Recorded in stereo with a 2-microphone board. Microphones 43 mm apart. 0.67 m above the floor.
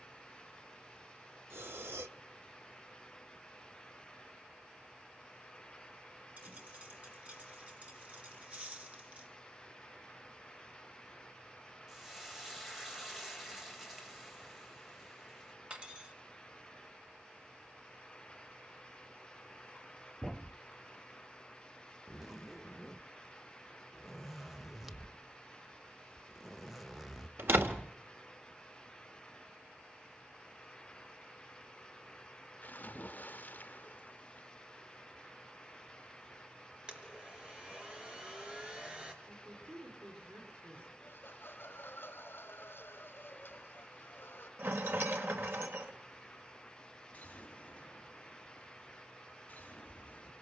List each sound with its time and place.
1.5 s breathing: 70° right (ahead or behind), 0.9 m
6.4 s a dropped coin: 30° right (ahead or behind), 2.5 m
11.9 s frying: 5° right (ahead or behind), 3.5 m
15.7 s cutlery clinking: 25° right (ahead or behind), 1.7 m
20.2 s a thud: 5° right (ahead or behind), 0.7 m
22.1 s a zipper: 5° right (ahead or behind), 0.8 m
27.4 s a door slam: 60° right (ahead or behind), 1.8 m
32.6 s a splash: 45° left (ahead or behind), 0.8 m
36.9 s a blender: 20° right (ahead or behind), 3 m
39.2 s a woman speaking: 80° right, 7 m
41.0 s laughter: 60° left (ahead or behind), 3 m
44.6 s a rattle: 60° right (ahead or behind), 2.5 m
47.1 s an explosion: 35° left (ahead or behind), 3.5 m